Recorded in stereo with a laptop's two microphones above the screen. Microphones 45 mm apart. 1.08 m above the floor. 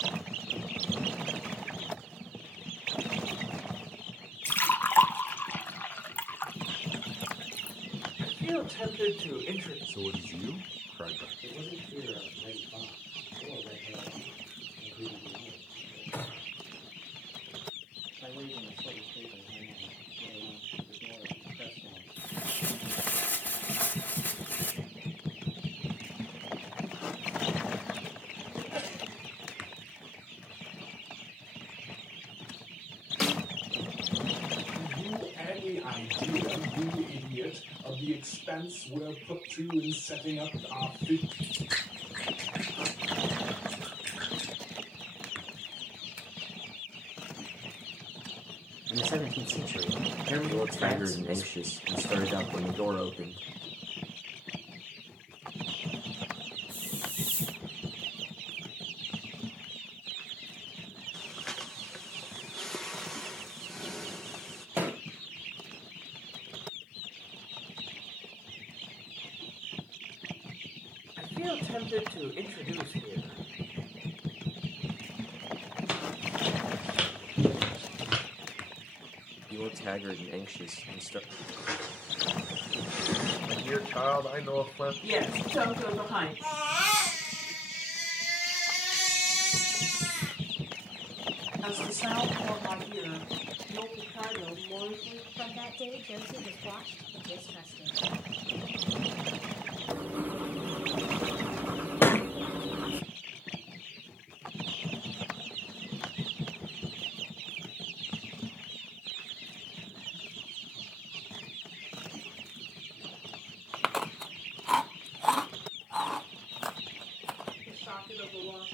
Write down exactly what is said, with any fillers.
I feel tempted to interest. So what is you? Cried Buck. It wasn't fear of Lady Fox. Or red hair, including the wood. By waving a slightly stable hand, it was more of a press on. Any idea, you idiot, of the expense we're put to in setting up our fifth? In the seventeenth century, Germany looked haggard and anxious and started up when the door opened. I feel tempted to introduce here. He looked haggard and anxious and started. My dear child, I know a friend. Yes, don't go behind. As the sound caught my ear, no Ricardo mournfully. From that day, Josie was watched and distrusted. Of the lost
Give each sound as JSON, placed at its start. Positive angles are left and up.
{"t": 4.5, "sound": "a splash", "side_deg": 50, "distance_m": 0.6}
{"t": 8.2, "sound": "a man speaking", "side_deg": -15, "distance_m": 3.0}
{"t": 9.9, "sound": "a man speaking", "side_deg": -60, "distance_m": 0.9}
{"t": 11.4, "sound": "a man speaking", "side_deg": -35, "distance_m": 7.0}
{"t": 16.1, "sound": "a gunshot", "side_deg": 50, "distance_m": 1.2}
{"t": 18.2, "sound": "a man speaking", "side_deg": -25, "distance_m": 2.0}
{"t": 22.2, "sound": "tearing paper", "side_deg": 45, "distance_m": 1.4}
{"t": 28.6, "sound": "a sneeze", "side_deg": -50, "distance_m": 2.5}
{"t": 33.2, "sound": "a snare drum", "side_deg": 0, "distance_m": 1.1}
{"t": 34.7, "sound": "a man speaking", "side_deg": -40, "distance_m": 8.0}
{"t": 41.3, "sound": "chewing", "side_deg": -20, "distance_m": 3.0}
{"t": 46.2, "sound": "a finger snap", "side_deg": -35, "distance_m": 2.0}
{"t": 48.9, "sound": "a man speaking", "side_deg": -85, "distance_m": 2.5}
{"t": 50.5, "sound": "a man speaking", "side_deg": -65, "distance_m": 2.0}
{"t": 56.7, "sound": "a hiss", "side_deg": -55, "distance_m": 5.5}
{"t": 61.1, "sound": "breathing", "side_deg": 5, "distance_m": 0.6}
{"t": 64.8, "sound": "a thud", "side_deg": -45, "distance_m": 1.8}
{"t": 71.2, "sound": "a man speaking", "side_deg": -45, "distance_m": 3.0}
{"t": 75.9, "sound": "footsteps", "side_deg": -30, "distance_m": 1.5}
{"t": 77.4, "sound": "a cupboard door", "side_deg": -30, "distance_m": 0.7}
{"t": 79.5, "sound": "a man speaking", "side_deg": -10, "distance_m": 1.2}
{"t": 81.3, "sound": "breathing", "side_deg": -40, "distance_m": 8.0}
{"t": 83.5, "sound": "a man speaking", "side_deg": 30, "distance_m": 1.3}
{"t": 85.0, "sound": "a woman speaking", "side_deg": -40, "distance_m": 8.0}
{"t": 86.4, "sound": "a baby crying", "side_deg": -15, "distance_m": 6.0}
{"t": 91.6, "sound": "a woman speaking", "side_deg": -65, "distance_m": 5.5}
{"t": 94.0, "sound": "a woman speaking", "side_deg": -20, "distance_m": 2.5}
{"t": 95.4, "sound": "a woman speaking", "side_deg": 10, "distance_m": 1.6}
{"t": 99.9, "sound": "writing", "side_deg": -45, "distance_m": 0.5}
{"t": 102.0, "sound": "a thud", "side_deg": 55, "distance_m": 0.7}
{"t": 113.7, "sound": "chewing", "side_deg": -5, "distance_m": 0.6}
{"t": 117.7, "sound": "a woman speaking", "side_deg": -40, "distance_m": 3.0}